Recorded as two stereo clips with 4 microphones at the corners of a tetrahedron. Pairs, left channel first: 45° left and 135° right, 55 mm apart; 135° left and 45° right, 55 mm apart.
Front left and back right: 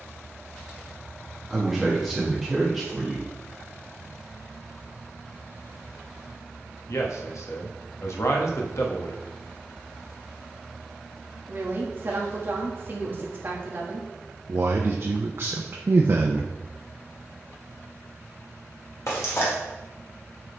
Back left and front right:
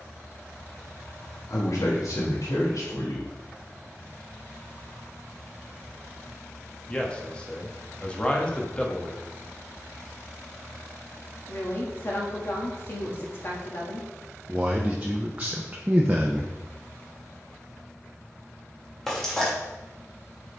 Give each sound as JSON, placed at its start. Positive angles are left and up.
{"t": 1.5, "sound": "a man speaking", "azimuth_deg": 140, "distance_m": 1.4}
{"t": 6.9, "sound": "a man speaking", "azimuth_deg": 65, "distance_m": 1.1}
{"t": 11.5, "sound": "a woman speaking", "azimuth_deg": 180, "distance_m": 1.6}
{"t": 14.5, "sound": "a man speaking", "azimuth_deg": -105, "distance_m": 0.5}
{"t": 19.1, "sound": "frying", "azimuth_deg": 55, "distance_m": 1.8}